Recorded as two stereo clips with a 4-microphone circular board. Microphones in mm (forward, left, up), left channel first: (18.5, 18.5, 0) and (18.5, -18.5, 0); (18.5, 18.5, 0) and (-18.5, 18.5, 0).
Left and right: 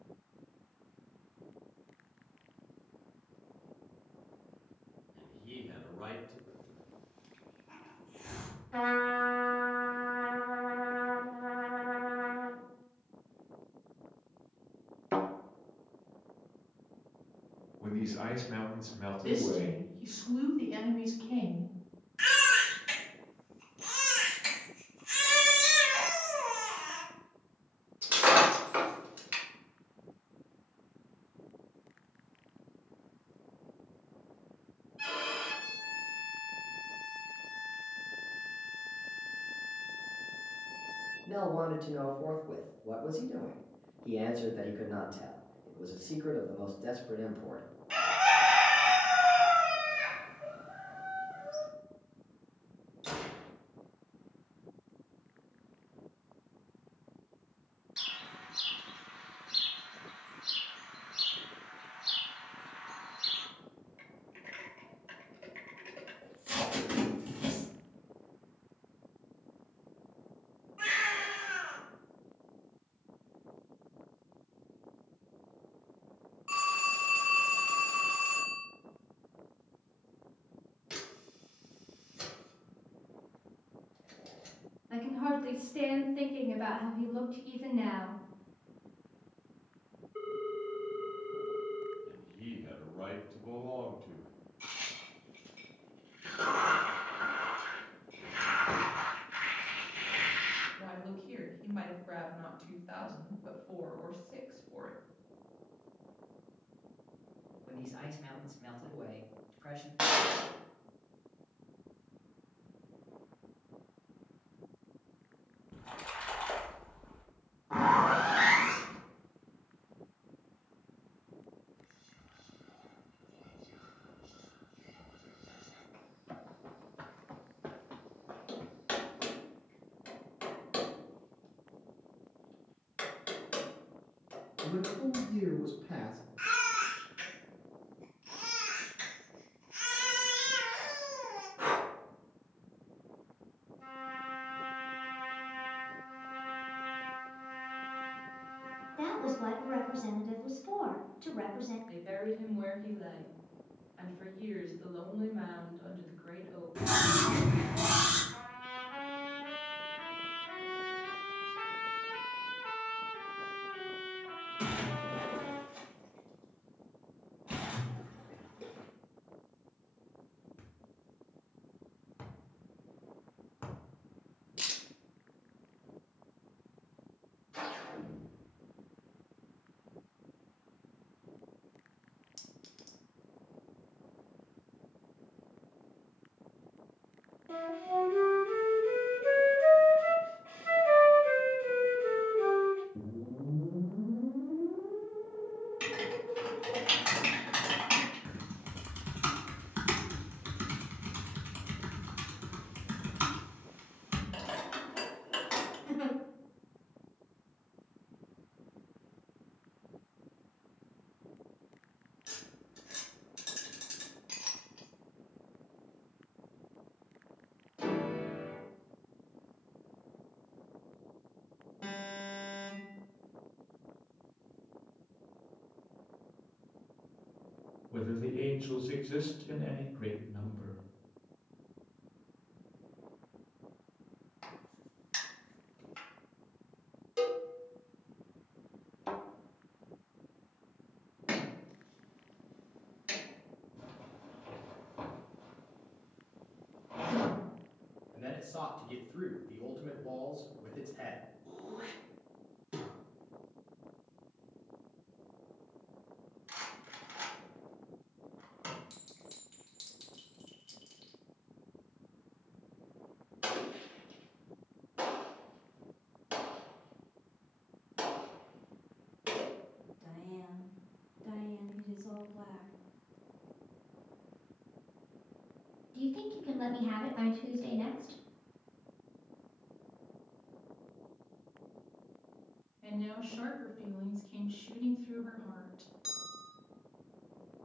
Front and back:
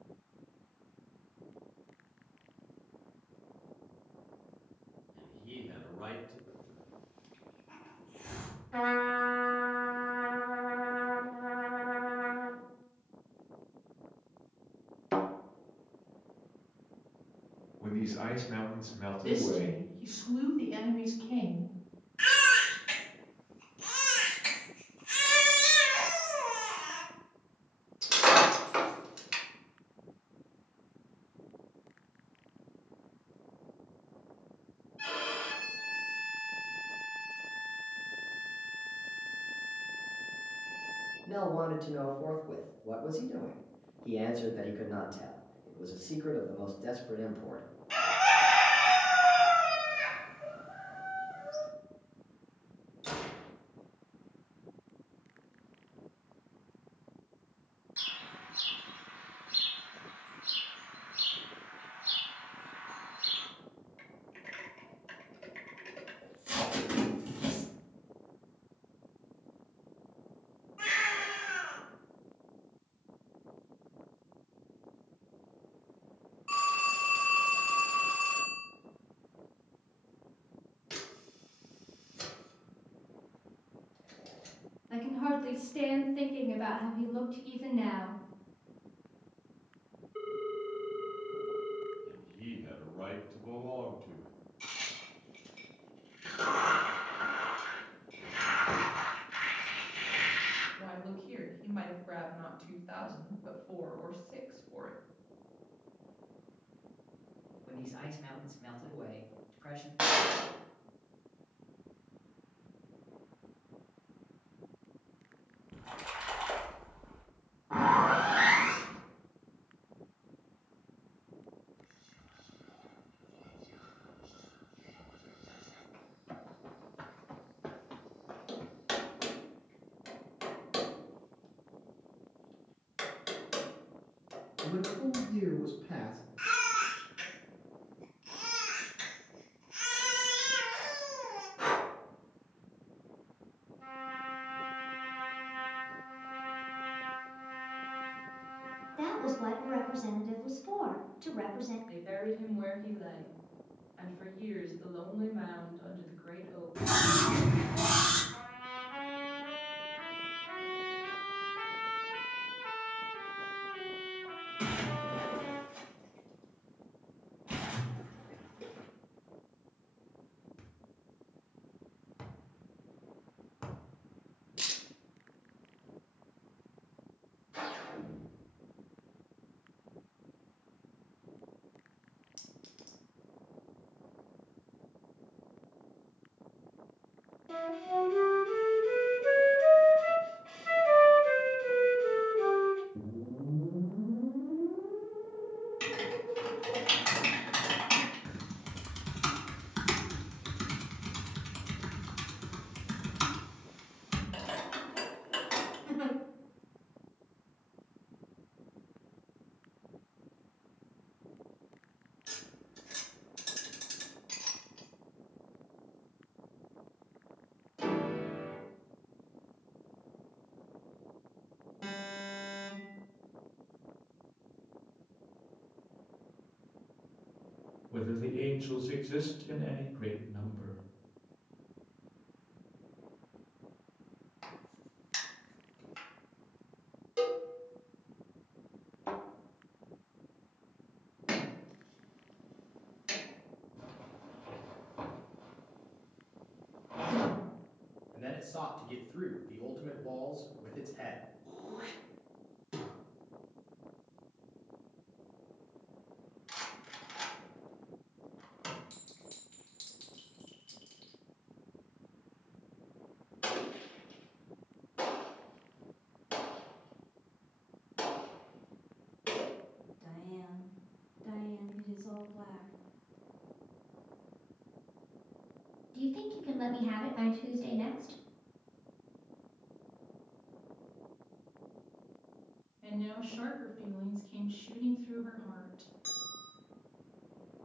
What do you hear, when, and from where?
5.1 s a man speaking: 155° left, 1.5 m; by 6.4 s 155° right, 1.5 m
6.5 s a hiss: 30° left, 0.8 m
8.7 s a trumpet: 45° left, 1.7 m
15.1 s a thud: 90° right, 0.6 m
17.8 s a man speaking: 15° left, 1.1 m
19.2 s a woman speaking: 140° right, 1.5 m
22.2 s a baby crying: 10° right, 1.2 m
28.0 s breaking glass: 110° right, 1.3 m
35.0 s a violin: 15° right, 1.3 m
41.2 s a man speaking: 115° right, 1.3 m
47.9 s a bird: 60° right, 0.6 m
53.0 s a gunshot: 40° right, 0.5 m
58.0 s a bird: 165° right, 0.6 m
64.0 s typing on a keyboard: 70° right, 1.0 m
66.2 s tape being pulled: 130° right, 1.2 m
70.8 s a baby crying: 45° right, 1.7 m
76.5 s a phone ringing: 45° right, 1.1 m
80.9 s a camera shutter: 60° right, 1.1 m
84.9 s a woman speaking: 100° right, 1.3 m
90.2 s a ringtone: 110° right, 1.3 m
92.0 s a man speaking: 115° right, 1.4 m
94.6 s a crack: 75° right, 1.1 m
100.8 s a woman speaking: 145° right, 1.1 m
107.7 s a man speaking: 15° right, 1.0 m
110.0 s a gunshot: 140° right, 0.8 m
115.7 s a splash: 125° left, 0.8 m
117.7 s a zipper: 165° right, 1.4 m
121.8 s whispering: 145° right, 1.0 m
125.9 s running footsteps: 120° right, 1.6 m; by 129.3 s 10° right, 0.6 m
128.5 s hammering: 85° left, 0.8 m
134.6 s a man speaking: 150° right, 1.3 m
136.4 s a baby crying: 125° right, 1.5 m
141.6 s breathing: 70° right, 0.8 m
143.8 s a trumpet: 150° right, 1.3 m
149.0 s a woman speaking: 115° left, 1.1 m
151.9 s a woman speaking: 150° right, 1.7 m
156.8 s a scream: 40° right, 2.0 m
158.3 s a trumpet: 165° right, 1.8 m
164.6 s a splash: 135° right, 1.0 m
170.6 s a thud: 65° left, 0.6 m
174.6 s a crack: 130° right, 1.0 m
177.5 s a whoosh: 145° left, 1.7 m
182.4 s a clink: 170° left, 0.6 m
187.5 s a flute: 110° right, 0.5 m
192.9 s a whoosh: 155° right, 0.7 m
195.8 s writing: 55° right, 1.9 m
198.2 s typing on a keyboard: 90° right, 0.5 m
204.3 s dishes clattering: 45° left, 0.8 m
205.8 s a giggle: 160° right, 1.2 m
212.3 s tapping: 45° right, 1.6 m
214.3 s a clink: 45° right, 1.1 m
217.8 s a piano: 95° right, 1.4 m
221.8 s an alarm: 75° left, 0.7 m
227.9 s a man speaking: 90° left, 1.1 m
234.4 s a crack: 80° left, 1.1 m
237.2 s a cowbell: 145° right, 0.8 m
239.1 s a thud: 5° left, 0.8 m
241.3 s chopping: 120° right, 1.2 m
243.8 s a zipper: 135° right, 1.9 m
248.1 s a man speaking: 90° right, 1.5 m
251.4 s throat clearing: 125° right, 0.8 m
256.5 s a rattle: 80° right, 0.7 m
258.9 s a clink: 10° right, 0.9 m
263.4 s an explosion: 45° right, 0.9 m
270.0 s a woman speaking: 35° right, 1.3 m
275.9 s a woman speaking: 120° right, 1.8 m
282.8 s a woman speaking: 150° left, 1.2 m
286.0 s a bell: 10° right, 0.7 m